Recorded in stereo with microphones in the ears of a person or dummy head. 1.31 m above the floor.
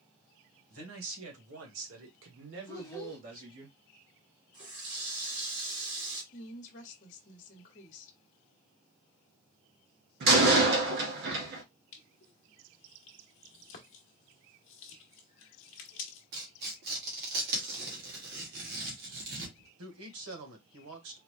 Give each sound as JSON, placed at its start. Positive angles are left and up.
{"t": 0.7, "sound": "a man speaking", "side_deg": -70, "distance_m": 1.8}
{"t": 2.7, "sound": "a child speaking", "side_deg": 15, "distance_m": 0.7}
{"t": 4.5, "sound": "a running tap", "side_deg": -60, "distance_m": 1.6}
{"t": 6.3, "sound": "a woman speaking", "side_deg": 45, "distance_m": 0.9}
{"t": 10.2, "sound": "a door slam", "side_deg": -60, "distance_m": 1.5}
{"t": 11.9, "sound": "crushing", "side_deg": 40, "distance_m": 0.8}
{"t": 16.3, "sound": "tearing paper", "side_deg": -60, "distance_m": 1.5}
{"t": 19.8, "sound": "a man speaking", "side_deg": -75, "distance_m": 1.3}